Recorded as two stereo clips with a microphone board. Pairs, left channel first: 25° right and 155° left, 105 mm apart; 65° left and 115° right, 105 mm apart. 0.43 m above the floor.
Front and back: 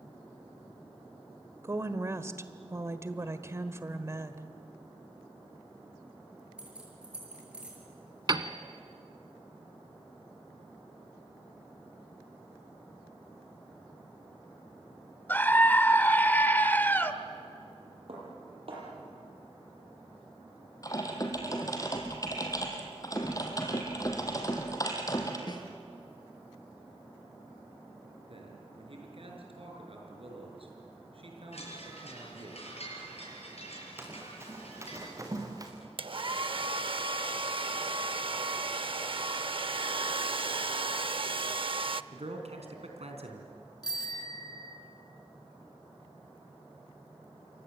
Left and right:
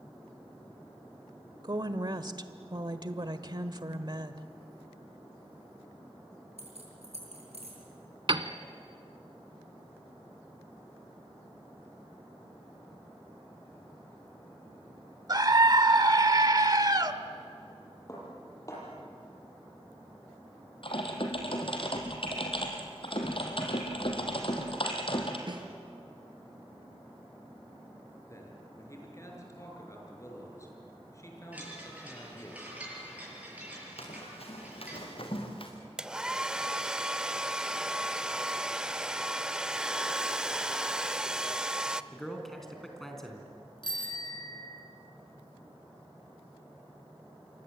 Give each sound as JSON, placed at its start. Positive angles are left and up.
{"t": 1.6, "sound": "a woman speaking", "azimuth_deg": -145, "distance_m": 1.3}
{"t": 6.6, "sound": "keys jangling", "azimuth_deg": -125, "distance_m": 7.0}
{"t": 8.3, "sound": "a piano", "azimuth_deg": -155, "distance_m": 1.0}
{"t": 15.3, "sound": "a scream", "azimuth_deg": -85, "distance_m": 1.3}
{"t": 18.1, "sound": "dishes clattering", "azimuth_deg": 125, "distance_m": 8.0}
{"t": 20.8, "sound": "typing on a keyboard", "azimuth_deg": 35, "distance_m": 3.0}
{"t": 25.5, "sound": "a snare drum", "azimuth_deg": -70, "distance_m": 2.5}
{"t": 28.3, "sound": "a man speaking", "azimuth_deg": 130, "distance_m": 6.5}
{"t": 31.5, "sound": "a chime", "azimuth_deg": -35, "distance_m": 7.0}
{"t": 34.0, "sound": "running footsteps", "azimuth_deg": 90, "distance_m": 5.5}
{"t": 36.0, "sound": "a hair dryer", "azimuth_deg": 165, "distance_m": 0.5}
{"t": 42.1, "sound": "a man speaking", "azimuth_deg": 155, "distance_m": 4.0}
{"t": 43.8, "sound": "a bicycle bell", "azimuth_deg": 25, "distance_m": 3.5}